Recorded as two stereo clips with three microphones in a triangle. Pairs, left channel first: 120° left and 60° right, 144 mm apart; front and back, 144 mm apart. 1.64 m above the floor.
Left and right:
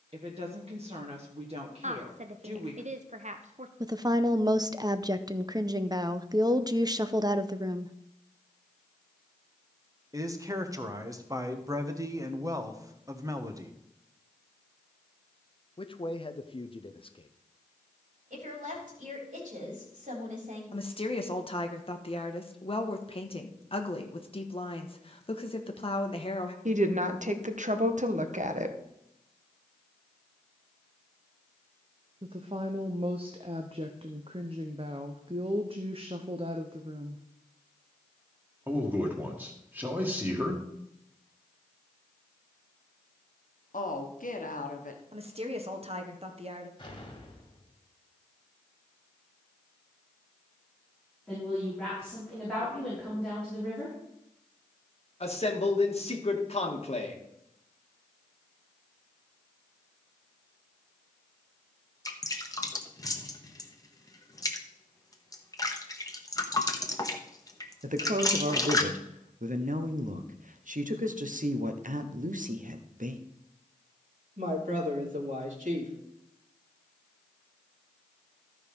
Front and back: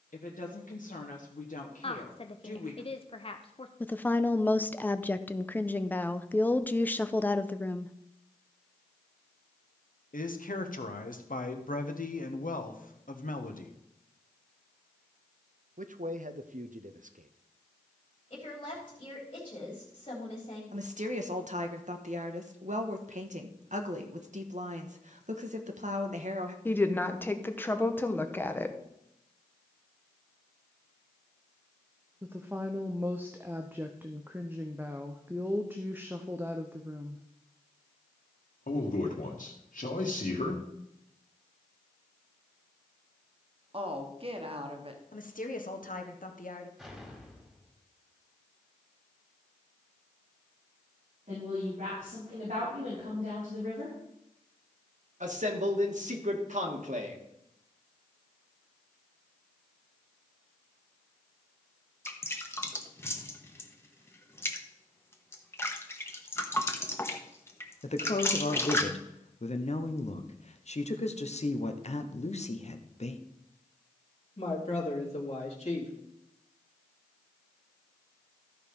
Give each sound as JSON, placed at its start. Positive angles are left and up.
{"t": 0.1, "sound": "a woman speaking", "azimuth_deg": -15, "distance_m": 1.2}
{"t": 1.8, "sound": "a woman speaking", "azimuth_deg": -40, "distance_m": 0.7}
{"t": 3.8, "sound": "a woman speaking", "azimuth_deg": -65, "distance_m": 0.5}
{"t": 10.1, "sound": "a man speaking", "azimuth_deg": 5, "distance_m": 1.1}
{"t": 15.8, "sound": "a man speaking", "azimuth_deg": 165, "distance_m": 0.6}
{"t": 18.3, "sound": "a woman speaking", "azimuth_deg": -45, "distance_m": 3.0}
{"t": 20.7, "sound": "a woman speaking", "azimuth_deg": 160, "distance_m": 1.1}
{"t": 26.6, "sound": "a woman speaking", "azimuth_deg": -75, "distance_m": 0.9}
{"t": 32.2, "sound": "a woman speaking", "azimuth_deg": -105, "distance_m": 0.8}
{"t": 38.7, "sound": "a man speaking", "azimuth_deg": 15, "distance_m": 1.6}
{"t": 43.7, "sound": "a woman speaking", "azimuth_deg": 135, "distance_m": 1.2}
{"t": 45.1, "sound": "a woman speaking", "azimuth_deg": -15, "distance_m": 1.1}
{"t": 46.8, "sound": "an explosion", "azimuth_deg": 90, "distance_m": 1.8}
{"t": 51.3, "sound": "a woman speaking", "azimuth_deg": -155, "distance_m": 4.5}
{"t": 55.2, "sound": "a man speaking", "azimuth_deg": 160, "distance_m": 1.5}
{"t": 62.0, "sound": "dripping", "azimuth_deg": 65, "distance_m": 1.1}
{"t": 67.8, "sound": "a woman speaking", "azimuth_deg": -40, "distance_m": 1.0}
{"t": 74.4, "sound": "a woman speaking", "azimuth_deg": -40, "distance_m": 2.5}